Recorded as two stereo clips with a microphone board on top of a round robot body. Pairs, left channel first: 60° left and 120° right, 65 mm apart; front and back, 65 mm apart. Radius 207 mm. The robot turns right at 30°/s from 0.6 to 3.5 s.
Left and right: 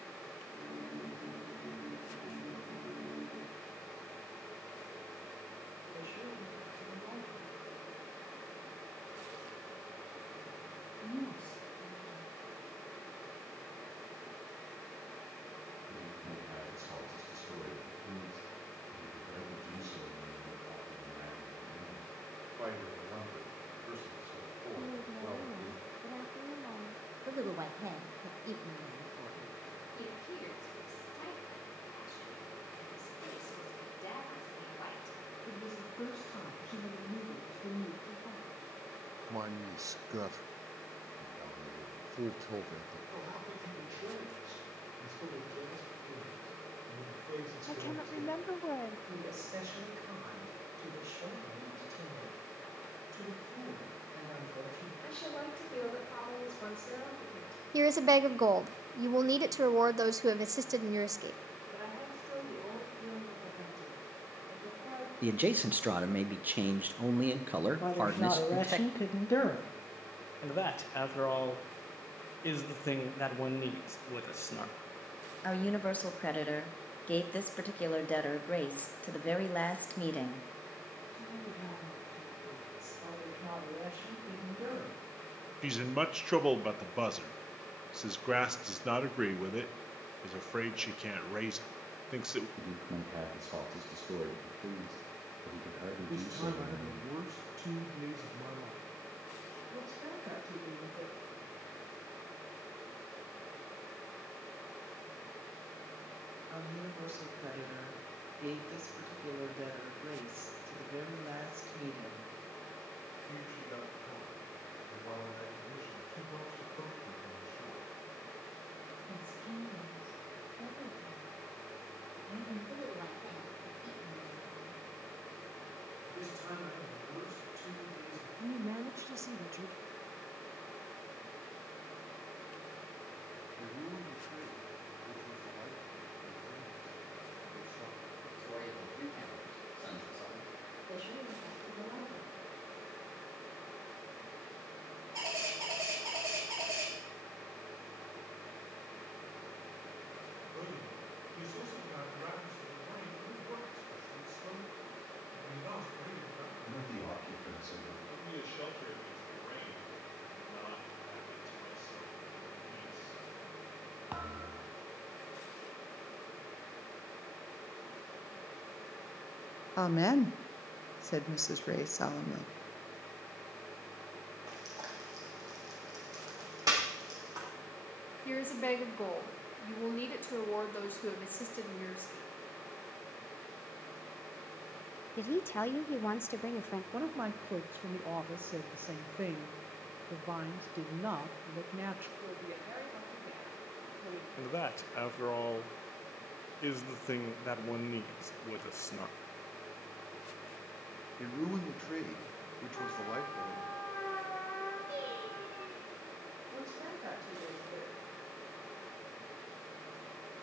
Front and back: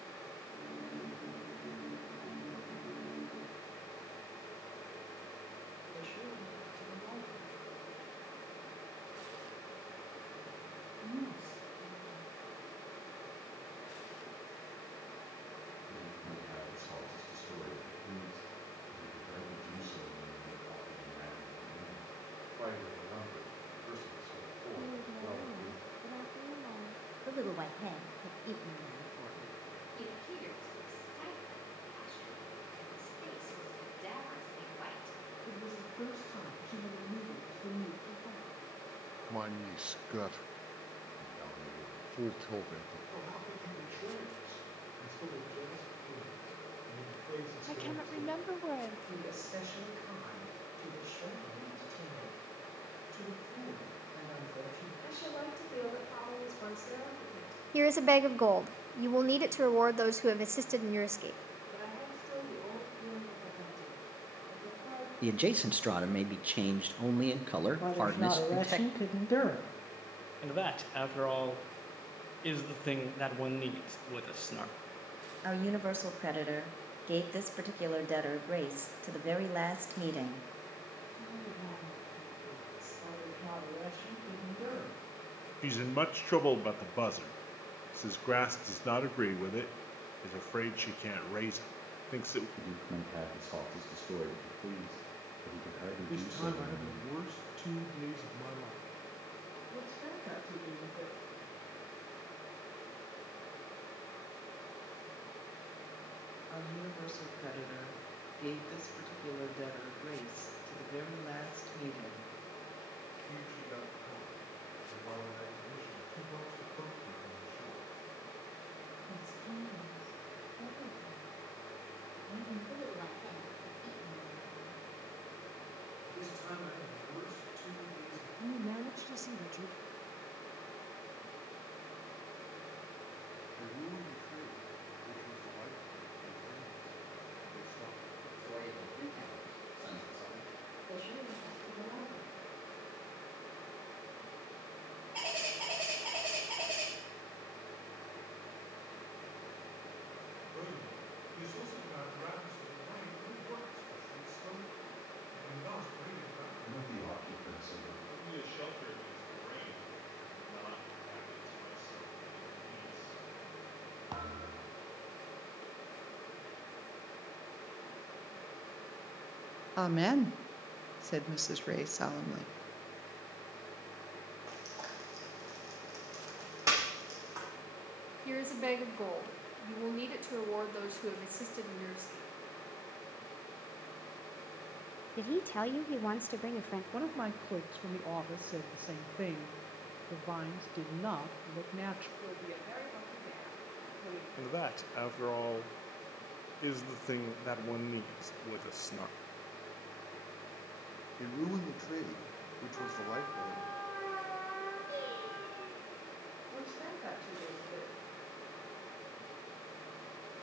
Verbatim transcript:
ก็คือว่าแทนอีกหนึ่งคน It appears excitement actually, and his face was cadaverously white. It was the first time she had admitted the need for help. My niece got down here full tilt at the... Oh, how could you betray us? It's full of just kids. I cannot remember when. Be especially kind to the shrinking and timid, to the poor and unfortunate. I should like to feel that Papa was once their advocate. Here is a bag of gold. You will need it to reward those who have assisted in your escape. But I have still the old feeling of the hunting. It required... The adjacent strata may be changed only in color, hardness, and texture. Could endure. And that, after all, is the thing that one needs with a snarl. Our universal creditor gave this particular debtor grace to the very last meeting. She's in much trouble about the buzzard. Says Grass does not agree with it, is afraid she can't raise it. Thinks it... The Duke might have his salts destroyed if he pleased, but he could hardly do so. This time I had the worst two days of my life. What's that got to do with it? Our universal creditor gave this particular debtor grace to the very last meeting. Here she got the power, and while in that condition, too much to cope with on the shore. It's almost everything. And put it like that. This time I had the worst two days. Can you manage to see Richard? They ruined the trade. Which was the life of the story of the three camels, sons and sons. Fisher is back to the library. Furthermore, this also got rabbits to the brain and what? Especially stomach. We lost reading about it. Not the occupants of it. Give me a shelter against the rain, not have it to myself in peace. Amen, said Missus Ray solemnly. Here is a bag of gold. You will need it to reward those who have assisted in your escape. Did he tell you he wants to bring a friend? One of my clerks from the office said the same thing. The vines did not look natural. You'll be a very lucky man when it... And that, after all, is the thing that one needs with a snarl. They ruined the trade, which was the lifeblood. What's that got to do with it?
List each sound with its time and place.
5.9 s a woman speaking: 90° right, 4.5 m
11.0 s a woman speaking: 125° left, 2 m
15.9 s a man speaking: 145° right, 8.5 m
22.6 s a man speaking: 170° right, 3 m
24.8 s a woman speaking: 160° left, 0.9 m
27.3 s a woman speaking: 135° right, 1.1 m
29.9 s a woman speaking: 75° left, 3 m
35.5 s a woman speaking: 20° left, 1.6 m
39.3 s a man speaking: 105° right, 0.6 m
43.1 s a man speaking: 130° right, 4 m
47.7 s a woman speaking: 60° left, 0.6 m
49.1 s a woman speaking: 145° right, 5.5 m
55.0 s a woman speaking: 10° right, 4 m
57.7 s a woman speaking: 135° right, 0.6 m
61.7 s a woman speaking: 155° right, 3.5 m
65.2 s a man speaking: 140° right, 0.9 m
67.8 s a man speaking: 30° left, 1.3 m
70.4 s a man speaking: 65° left, 1.3 m
75.4 s a woman speaking: 125° left, 1.1 m
81.1 s a woman speaking: 30° left, 3.5 m
83.0 s a man speaking: 155° right, 6 m
85.6 s a man speaking: 45° right, 0.9 m
92.6 s a man speaking: 130° right, 1.3 m
96.0 s a man speaking: 100° right, 1.1 m
99.7 s a woman speaking: 135° right, 8.5 m
106.5 s a woman speaking: 70° right, 2 m
113.3 s a man speaking: 40° left, 5.5 m
119.1 s a woman speaking: straight behind, 4 m
122.7 s a woman speaking: 75° right, 2.5 m
126.0 s a man speaking: 150° right, 6.5 m
128.4 s a woman speaking: 155° right, 0.8 m
133.6 s a man speaking: 60° right, 1.6 m
138.4 s a man speaking: 125° left, 4.5 m
140.9 s a woman speaking: 155° right, 2.5 m
145.1 s a bird: 115° right, 6 m
150.6 s a man speaking: 145° right, 5 m
156.6 s a man speaking: 15° left, 4.5 m
158.1 s a man speaking: 40° left, 7 m
164.1 s a thud: 175° left, 0.6 m
169.8 s a woman speaking: 90° left, 0.6 m
174.5 s frying: 145° right, 2.5 m
178.2 s a woman speaking: 120° left, 1.5 m
185.2 s a woman speaking: 40° left, 0.6 m
186.9 s a woman speaking: 135° right, 0.9 m
192.2 s a woman speaking: 140° right, 2.5 m
194.4 s a man speaking: 20° left, 0.7 m
201.2 s a man speaking: 15° right, 1.1 m
202.7 s a trumpet: 65° left, 3 m
204.9 s singing: 155° right, 6 m
206.5 s a woman speaking: 110° right, 5.5 m